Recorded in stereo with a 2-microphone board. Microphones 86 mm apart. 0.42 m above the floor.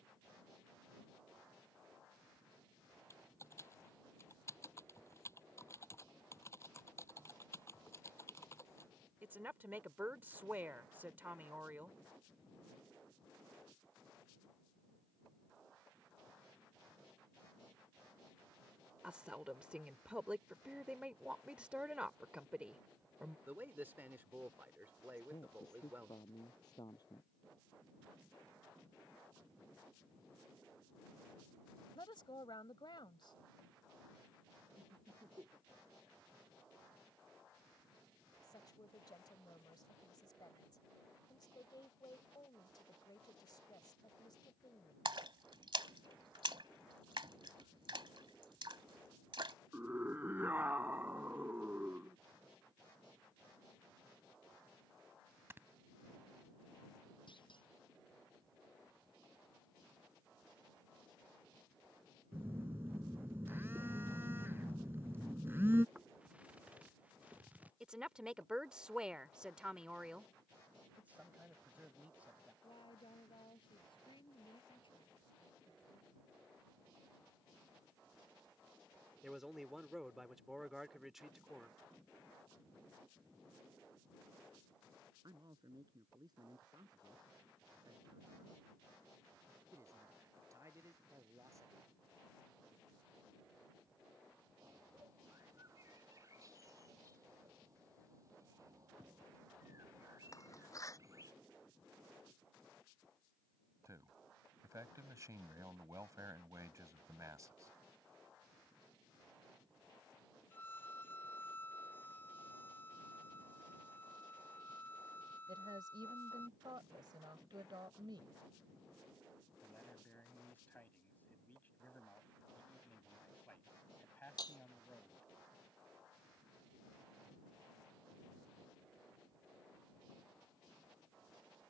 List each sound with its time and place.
3.1 s typing on a keyboard: 30° left (ahead or behind)
9.2 s a woman speaking: 20° right (ahead or behind)
19.0 s a woman speaking: 15° right (ahead or behind)
23.5 s a man speaking: 20° right (ahead or behind)
25.1 s a man speaking: 50° left (ahead or behind)
31.9 s a woman speaking: 65° left (ahead or behind)
34.8 s laughter: 35° right (ahead or behind)
38.4 s a woman speaking: 50° left (ahead or behind)
45.0 s a splash: 65° right (ahead or behind)
49.7 s a scream: 20° right (ahead or behind)
55.5 s snoring: 25° right (ahead or behind)
57.3 s a clunk: 65° left (ahead or behind)
62.3 s a phone buzzing: 25° right (ahead or behind)
66.0 s footsteps: 10° right (ahead or behind); by 67.7 s 15° right (ahead or behind)
67.8 s a woman speaking: 10° right (ahead or behind)
71.0 s a man speaking: 15° right (ahead or behind)
72.6 s a woman speaking: 65° left (ahead or behind)
79.2 s a man speaking: 5° right (ahead or behind)
85.2 s a man speaking: 50° right (ahead or behind)
89.7 s a man speaking: 35° right (ahead or behind)
94.6 s a bird: 40° right (ahead or behind)
100.3 s a door slam: 35° left (ahead or behind)
103.8 s a man speaking: 35° right (ahead or behind)
110.5 s a violin: 25° left (ahead or behind)
115.5 s a woman speaking: 55° right (ahead or behind)
119.6 s a man speaking: 20° left (ahead or behind)
124.4 s breaking glass: 50° left (ahead or behind)